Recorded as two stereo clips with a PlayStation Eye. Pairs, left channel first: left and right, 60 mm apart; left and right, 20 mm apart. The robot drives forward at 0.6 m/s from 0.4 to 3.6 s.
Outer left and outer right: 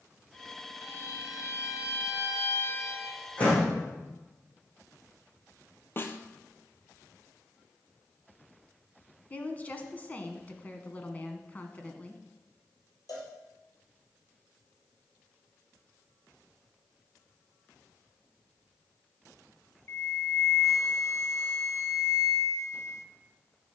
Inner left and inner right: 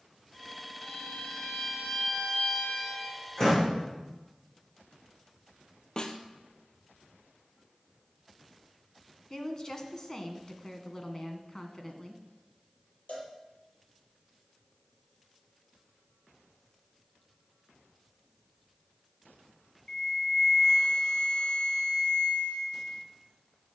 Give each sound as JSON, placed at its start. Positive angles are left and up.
{"t": 0.8, "sound": "a violin", "side_deg": 55, "distance_m": 1.8}
{"t": 3.4, "sound": "a door slam", "side_deg": 20, "distance_m": 7.0}
{"t": 6.0, "sound": "a snare drum", "side_deg": 40, "distance_m": 1.3}
{"t": 9.3, "sound": "a woman speaking", "side_deg": 25, "distance_m": 1.7}
{"t": 13.1, "sound": "a cowbell", "side_deg": 75, "distance_m": 4.0}
{"t": 19.9, "sound": "a flute", "side_deg": 50, "distance_m": 0.7}